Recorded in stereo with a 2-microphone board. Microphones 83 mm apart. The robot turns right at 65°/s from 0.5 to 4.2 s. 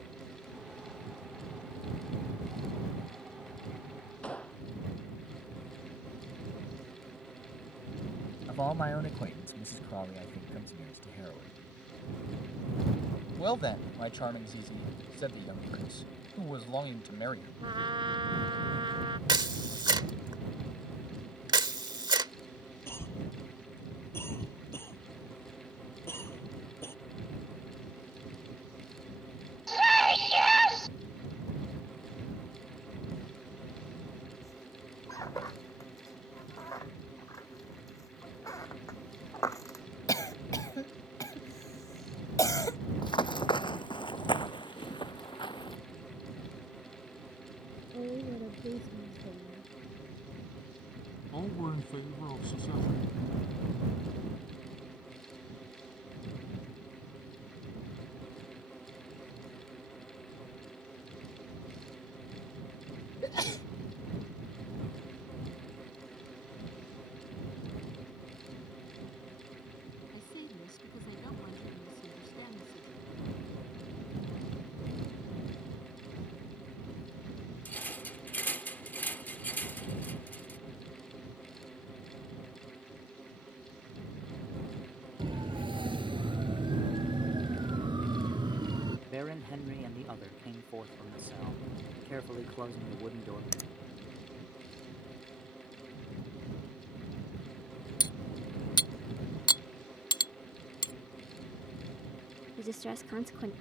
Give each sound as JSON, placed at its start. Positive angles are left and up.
{"t": 4.2, "sound": "a gunshot", "side_deg": 15}
{"t": 8.5, "sound": "a man speaking", "side_deg": 25}
{"t": 13.4, "sound": "a man speaking", "side_deg": 65}
{"t": 17.6, "sound": "a trumpet", "side_deg": -75}
{"t": 19.3, "sound": "a camera shutter", "side_deg": -60}
{"t": 22.9, "sound": "a cough", "side_deg": 30}
{"t": 29.7, "sound": "a scream", "side_deg": 0}
{"t": 34.4, "sound": "a squeak", "side_deg": 40}
{"t": 40.1, "sound": "a cough", "side_deg": 45}
{"t": 43.0, "sound": "running footsteps", "side_deg": 70}
{"t": 47.9, "sound": "a woman speaking", "side_deg": -50}
{"t": 51.3, "sound": "a man speaking", "side_deg": 75}
{"t": 63.2, "sound": "a sneeze", "side_deg": 50}
{"t": 70.1, "sound": "a woman speaking", "side_deg": 55}
{"t": 77.7, "sound": "a rattle", "side_deg": 20}
{"t": 85.2, "sound": "a siren", "side_deg": -80}
{"t": 89.1, "sound": "a man speaking", "side_deg": -20}
{"t": 93.5, "sound": "a finger snap", "side_deg": 35}
{"t": 98.0, "sound": "cutlery clinking", "side_deg": 60}
{"t": 102.6, "sound": "a woman speaking", "side_deg": 0}